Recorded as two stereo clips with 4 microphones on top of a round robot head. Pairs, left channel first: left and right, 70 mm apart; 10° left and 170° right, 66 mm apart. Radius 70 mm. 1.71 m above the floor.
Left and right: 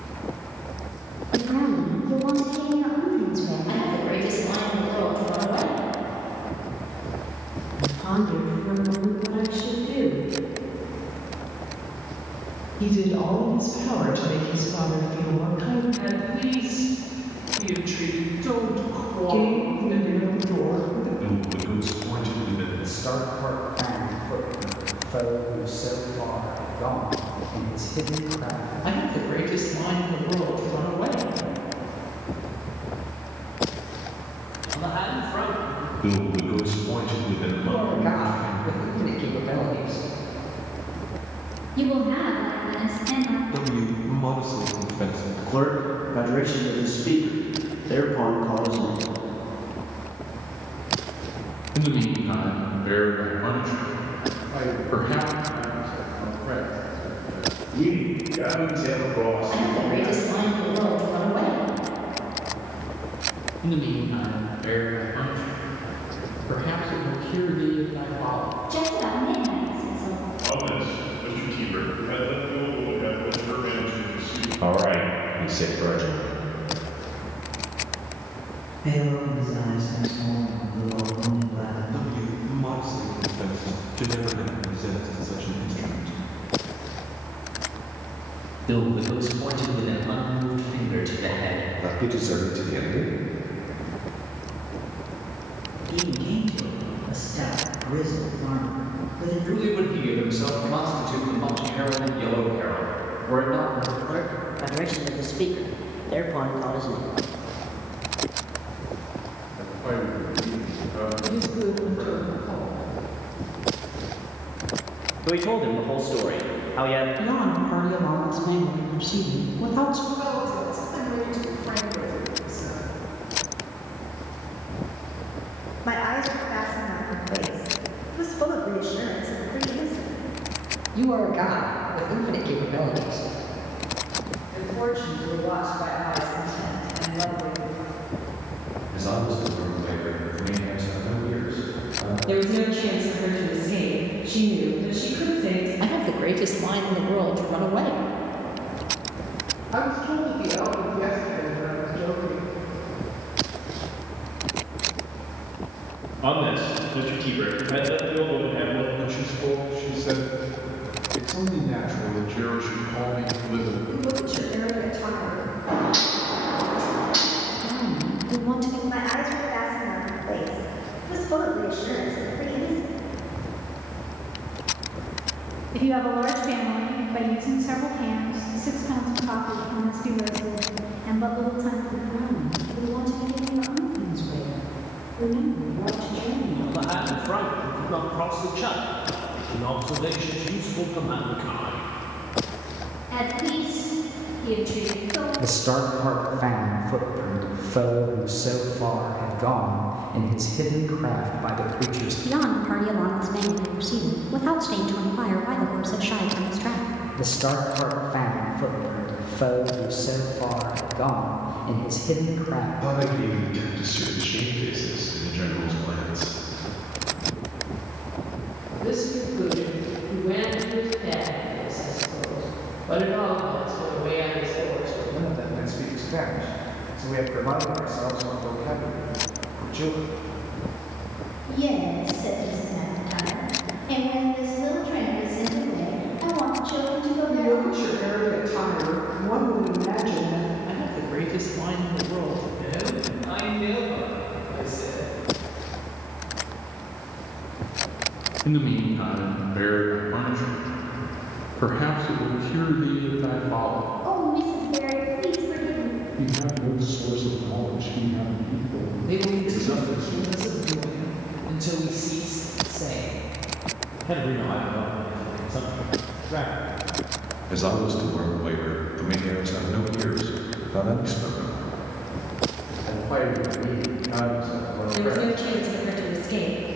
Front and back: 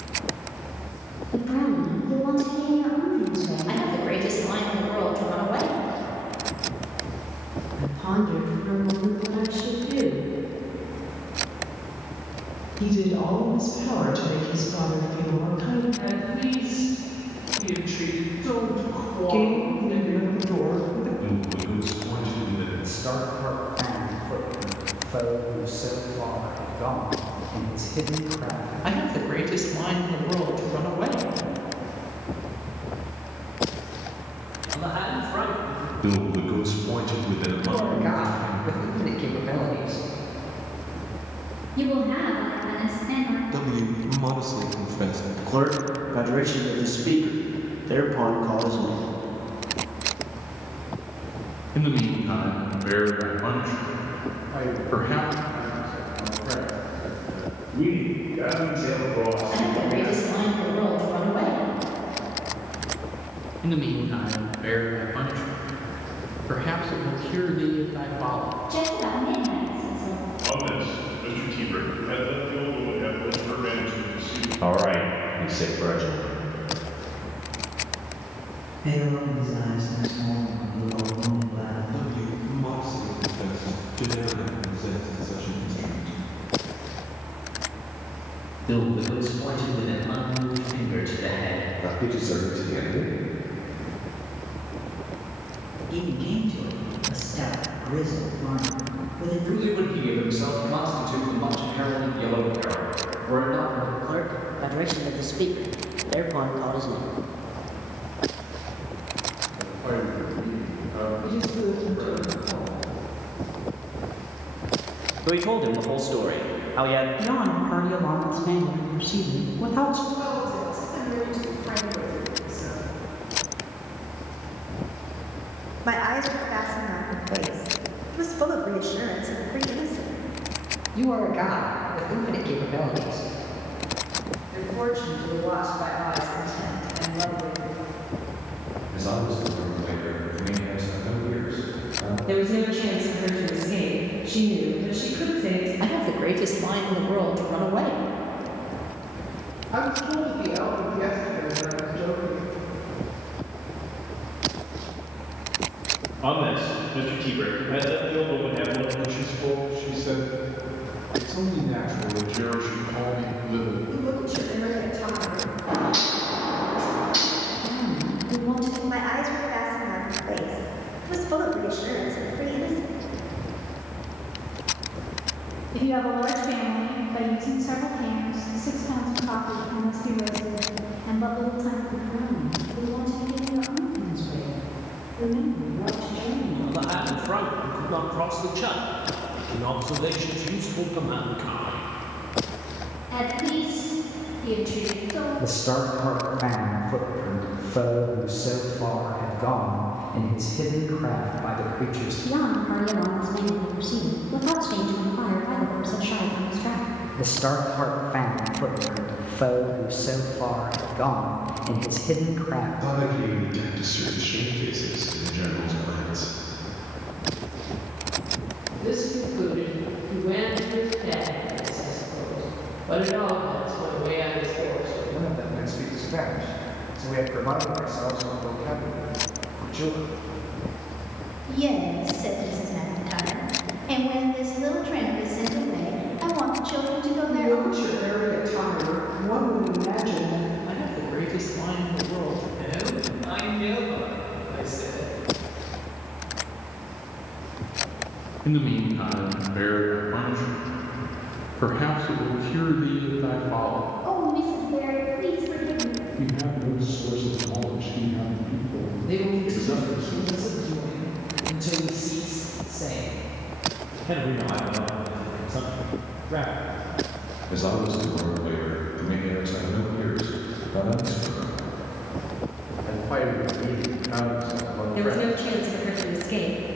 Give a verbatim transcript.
I pondered for a moment what I should do. He did all in his power to make his father feel more kindly. At least, Beatrice, don't quarrel with him. At the door. Oh, a ghost pointed to the bed. Stark-heart and footprint of a fellow who so far had gone in his hidden craft. I have the greatest mind in the world to run away. On the hand front. Oh, a ghost pointed to the bed. Poor guy with limited capabilities. W modestly confessed. Clerk got directions of the speaker, thereupon called his name. In the meantime, Barry got unsure. I perhaps You got me tell the boss. I have the greatest mind in the world to run away. In the meantime, Barry got unsure. Perhaps it will cure thee if I follow. Just about midnight, Cecil. On this, Mister Teabert had Leadville go ahead with her management of suit. All right, he said grudgingly. Pale opened his eyes next morning with a low moaning laugh. W modestly confessed to never having resented such an instrument. Bill the ghost pointed with an unmoved finger to the head. Have we deserted together? Even came to it, a stout, grizzled farmer. With a truly would he of himself constitute the much heralded Yellow Peril, were it not for the clerk, by direction of the speaker, thereupon called his name. It is good until the fall. So he told him the whole story. How he had yawned and hurried along with Spaniard and proceeding without well, Dilt, I'm ready to be frank with you, sir. My eyes were fastened on her face. It was full of reassurance and pretty innocent. You are a god with infinite capabilities. Good fortune to watched by eyes content and lovely. As I was informed later, Mayhem spent no years. Uh, there was no chance for her to escape, she knew, but she could say to I have the greatest mind in the world to run away. I was told at the Albert yesterday that I was joking. On this, Mister Teabert had Leadville go ahead with when she spoke, she said, it's only natural that Gerald should call me Little. Look at your arrogant tongue. You want to... My eyes were fastened on her face. It was full of reassurance and pretty innocent. If you have a large family, by using several pans, six pounds of coffee can once be roasted, and but little time for browning, you will want to begin your own things with. Remember, you are to journey. On the hand front, you could not cross the channel. An observation's useful to mankind. At least, he entreated. The Stark-heart found footprint of a fellow who so far had gone in his hidden craft by the preacher's yawn and hurry along with Spaniard and proceeded, without staying to inquire why the horse had shied from his track. The Stark-heart found footprint of a foe who so far had gone in his hidden craft. I thought I could even detect a certain shamefacedness in the general's glance. This concluded, he went to his pad place, I suppose. But at all events, went away on his horse. None of them can speak Spanish, so we have provided ourselves with vocabulary for children. Yes, said Missus McIntyre. And when this little tramp is sent away, I want the children to go their own. Look at your arrogant tongue. One would imagine that I have the greatest mind in the world. No, I never, I said. In the meantime, Barry got unsure. Perhaps it will cure thee if I follow. Oh, Missus Barry, please forgive me. We have no source of knowledge. We have people. They will continue careless of doing until we cease saying. Caterina had developed mental consumption. Rapid. As I was informed later, the Mayhairs have no ears, not any spoken. And why are you reading? How do you expect to There was no chance for her to escape.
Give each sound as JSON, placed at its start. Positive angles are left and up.
{"t": 1.3, "sound": "a woman speaking", "azimuth_deg": -50, "distance_m": 1.2}
{"t": 3.7, "sound": "a woman speaking", "azimuth_deg": 90, "distance_m": 1.7}
{"t": 7.8, "sound": "a woman speaking", "azimuth_deg": 155, "distance_m": 1.5}
{"t": 12.8, "sound": "a woman speaking", "azimuth_deg": 25, "distance_m": 1.2}
{"t": 16.0, "sound": "a woman speaking", "azimuth_deg": -30, "distance_m": 1.5}
{"t": 19.3, "sound": "a woman speaking", "azimuth_deg": 75, "distance_m": 1.1}
{"t": 21.2, "sound": "a man speaking", "azimuth_deg": 5, "distance_m": 1.7}
{"t": 22.8, "sound": "a man speaking", "azimuth_deg": 145, "distance_m": 0.7}
{"t": 28.8, "sound": "a woman speaking", "azimuth_deg": 105, "distance_m": 1.1}
{"t": 34.6, "sound": "a man speaking", "azimuth_deg": 140, "distance_m": 1.3}
{"t": 36.0, "sound": "a man speaking", "azimuth_deg": 160, "distance_m": 0.8}
{"t": 37.6, "sound": "a man speaking", "azimuth_deg": 120, "distance_m": 0.8}
{"t": 41.8, "sound": "a woman speaking", "azimuth_deg": -125, "distance_m": 1.3}
{"t": 43.5, "sound": "a man speaking", "azimuth_deg": 160, "distance_m": 0.6}
{"t": 45.4, "sound": "a man speaking", "azimuth_deg": 150, "distance_m": 0.8}
{"t": 51.8, "sound": "a man speaking", "azimuth_deg": 60, "distance_m": 0.9}
{"t": 54.3, "sound": "a man speaking", "azimuth_deg": -120, "distance_m": 1.0}
{"t": 57.7, "sound": "a man speaking", "azimuth_deg": 175, "distance_m": 1.6}
{"t": 59.5, "sound": "a woman speaking", "azimuth_deg": -50, "distance_m": 1.6}
{"t": 63.6, "sound": "a man speaking", "azimuth_deg": 95, "distance_m": 0.8}
{"t": 68.7, "sound": "a woman speaking", "azimuth_deg": 40, "distance_m": 1.7}
{"t": 70.4, "sound": "a man speaking", "azimuth_deg": 125, "distance_m": 1.9}
{"t": 74.6, "sound": "a man speaking", "azimuth_deg": -80, "distance_m": 0.6}
{"t": 78.8, "sound": "a man speaking", "azimuth_deg": -175, "distance_m": 1.8}
{"t": 81.9, "sound": "a man speaking", "azimuth_deg": -25, "distance_m": 0.7}
{"t": 88.7, "sound": "a man speaking", "azimuth_deg": -50, "distance_m": 1.2}
{"t": 91.8, "sound": "a man speaking", "azimuth_deg": -50, "distance_m": 0.6}
{"t": 95.9, "sound": "a man speaking", "azimuth_deg": -100, "distance_m": 1.2}
{"t": 99.5, "sound": "a man speaking", "azimuth_deg": 180, "distance_m": 1.4}
{"t": 104.0, "sound": "a man speaking", "azimuth_deg": 175, "distance_m": 0.5}
{"t": 109.6, "sound": "a man speaking", "azimuth_deg": 180, "distance_m": 1.2}
{"t": 111.2, "sound": "a woman speaking", "azimuth_deg": 25, "distance_m": 0.5}
{"t": 115.3, "sound": "a man speaking", "azimuth_deg": 160, "distance_m": 0.6}
{"t": 117.2, "sound": "a woman speaking", "azimuth_deg": 70, "distance_m": 0.7}
{"t": 120.1, "sound": "a woman speaking", "azimuth_deg": -100, "distance_m": 1.3}
{"t": 125.8, "sound": "a woman speaking", "azimuth_deg": 145, "distance_m": 0.7}
{"t": 130.9, "sound": "a man speaking", "azimuth_deg": -75, "distance_m": 1.0}
{"t": 134.5, "sound": "a woman speaking", "azimuth_deg": 145, "distance_m": 1.3}
{"t": 138.9, "sound": "a man speaking", "azimuth_deg": -130, "distance_m": 2.0}
{"t": 142.3, "sound": "a woman speaking", "azimuth_deg": -110, "distance_m": 0.9}
{"t": 145.8, "sound": "a woman speaking", "azimuth_deg": -125, "distance_m": 0.5}
{"t": 149.7, "sound": "a woman speaking", "azimuth_deg": -145, "distance_m": 0.8}
{"t": 156.2, "sound": "a man speaking", "azimuth_deg": -95, "distance_m": 1.2}
{"t": 158.9, "sound": "a man speaking", "azimuth_deg": -175, "distance_m": 1.2}
{"t": 163.9, "sound": "a woman speaking", "azimuth_deg": -110, "distance_m": 1.1}
{"t": 165.7, "sound": "a bird", "azimuth_deg": -130, "distance_m": 1.7}
{"t": 167.5, "sound": "a woman speaking", "azimuth_deg": 0, "distance_m": 0.7}
{"t": 168.9, "sound": "a woman speaking", "azimuth_deg": 150, "distance_m": 0.9}
{"t": 175.7, "sound": "a woman speaking", "azimuth_deg": -35, "distance_m": 0.6}
{"t": 181.9, "sound": "a woman speaking", "azimuth_deg": -115, "distance_m": 1.7}
{"t": 186.6, "sound": "a man speaking", "azimuth_deg": 160, "distance_m": 0.6}
{"t": 193.1, "sound": "a woman speaking", "azimuth_deg": 40, "distance_m": 1.6}
{"t": 195.4, "sound": "a man speaking", "azimuth_deg": -50, "distance_m": 0.6}
{"t": 202.2, "sound": "a woman speaking", "azimuth_deg": -5, "distance_m": 0.6}
{"t": 207.2, "sound": "a man speaking", "azimuth_deg": 75, "distance_m": 0.6}
{"t": 212.8, "sound": "a man speaking", "azimuth_deg": 165, "distance_m": 0.8}
{"t": 218.8, "sound": "a woman speaking", "azimuth_deg": -170, "distance_m": 1.1}
{"t": 225.1, "sound": "a man speaking", "azimuth_deg": -80, "distance_m": 0.6}
{"t": 231.5, "sound": "a woman speaking", "azimuth_deg": 110, "distance_m": 1.1}
{"t": 237.3, "sound": "a woman speaking", "azimuth_deg": -170, "distance_m": 0.7}
{"t": 240.7, "sound": "a woman speaking", "azimuth_deg": -40, "distance_m": 0.6}
{"t": 242.5, "sound": "a man speaking", "azimuth_deg": 110, "distance_m": 1.7}
{"t": 248.4, "sound": "a man speaking", "azimuth_deg": 50, "distance_m": 0.7}
{"t": 254.0, "sound": "a woman speaking", "azimuth_deg": -50, "distance_m": 1.1}
{"t": 256.2, "sound": "a man speaking", "azimuth_deg": -65, "distance_m": 1.1}
{"t": 259.1, "sound": "a man speaking", "azimuth_deg": -65, "distance_m": 0.7}
{"t": 264.1, "sound": "a man speaking", "azimuth_deg": 165, "distance_m": 0.5}
{"t": 267.5, "sound": "a man speaking", "azimuth_deg": 5, "distance_m": 1.0}
{"t": 272.9, "sound": "a man speaking", "azimuth_deg": 65, "distance_m": 1.5}
{"t": 274.9, "sound": "a woman speaking", "azimuth_deg": 70, "distance_m": 0.8}